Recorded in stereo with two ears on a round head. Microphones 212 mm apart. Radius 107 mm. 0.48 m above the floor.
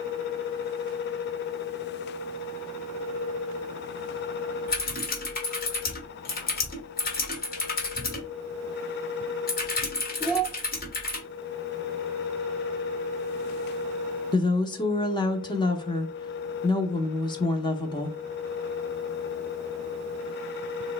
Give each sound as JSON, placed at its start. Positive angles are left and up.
{"t": 4.7, "sound": "typing on a keyboard", "side_deg": 40, "distance_m": 1.3}
{"t": 10.2, "sound": "a child speaking", "side_deg": 25, "distance_m": 0.8}
{"t": 14.3, "sound": "a woman speaking", "side_deg": 20, "distance_m": 0.7}